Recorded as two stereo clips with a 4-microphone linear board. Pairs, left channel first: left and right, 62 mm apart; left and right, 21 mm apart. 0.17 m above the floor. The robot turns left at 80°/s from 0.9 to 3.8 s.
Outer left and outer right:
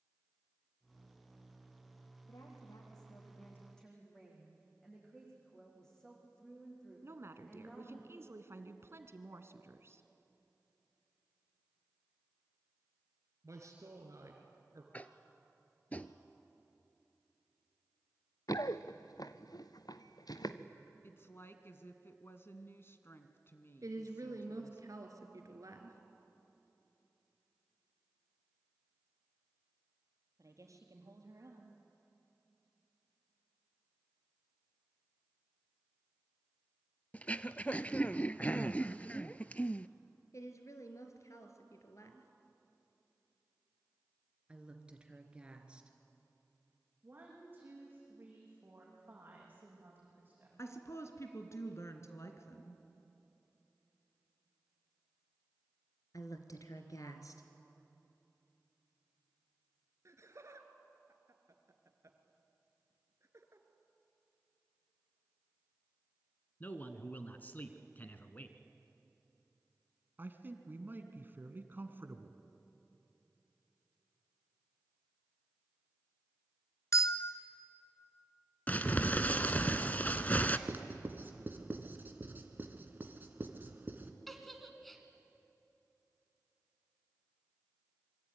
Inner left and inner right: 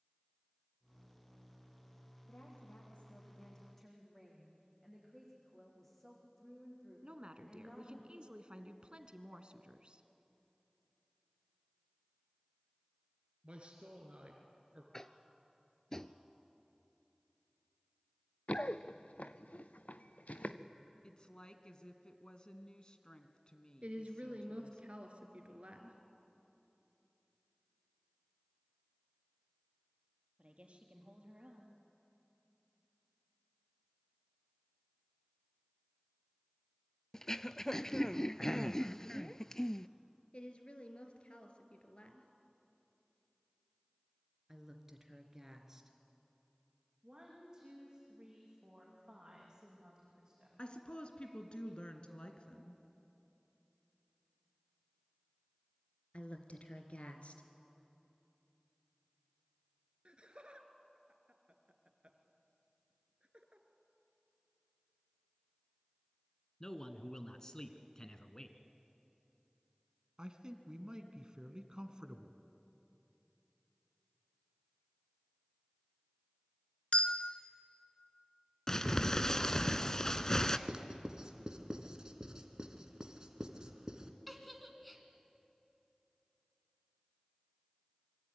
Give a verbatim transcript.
That atmosphere began to turn gray, and the crazy quilt was soaked through and through. No matter, And dear, we can Melanie, easily find you plenty more suitors. My stall and I are It's like as if it was a new strength to me, It he is said really to most his. callous of you to laugh. but I guess she can hold her own. Dear? It is really most callous of you to laugh. I looked at her aghast. One, two, three, four, five, said Monte Cristo. I suppose people do learn to like them. I looked at her aghast. No one who will not sleep can ever wake. I think we might be fairly comfortable.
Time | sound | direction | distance
2.3 | a woman speaking | 130° left | 8.5 m
7.0 | a woman speaking | 45° right (ahead or behind) | 1.7 m
13.4 | a man speaking | 55° right (ahead or behind) | 2.5 m
14.9 | tapping | 25° left (ahead or behind) | 0.9 m
18.5 | running footsteps | 60° left (ahead or behind) | 1.1 m
21.0 | a woman speaking | 40° left (ahead or behind) | 1.7 m
23.8 | a woman speaking | 60° right (ahead or behind) | 3 m
30.4 | a woman speaking | 55° right (ahead or behind) | 4 m
37.1 | throat clearing | 20° left (ahead or behind) | 0.6 m
40.3 | a woman speaking | 55° left (ahead or behind) | 2.5 m
44.5 | a woman speaking | 15° right (ahead or behind) | 2.5 m
47.0 | a woman speaking | 30° right (ahead or behind) | 9.5 m
50.6 | a woman speaking | 50° left (ahead or behind) | 2 m
56.1 | a woman speaking | 60° left (ahead or behind) | 2.5 m
60.0 | laughter | 50° right (ahead or behind) | 2.5 m
66.6 | a man speaking | 25° left (ahead or behind) | 1.8 m
70.2 | a man speaking | 35° right (ahead or behind) | 1.8 m
76.9 | a bell | 55° left (ahead or behind) | 1.4 m
78.7 | crumpling | 25° left (ahead or behind) | 0.9 m
80.7 | writing | 30° right (ahead or behind) | 2 m
84.3 | a giggle | centre (ahead or behind) | 2.0 m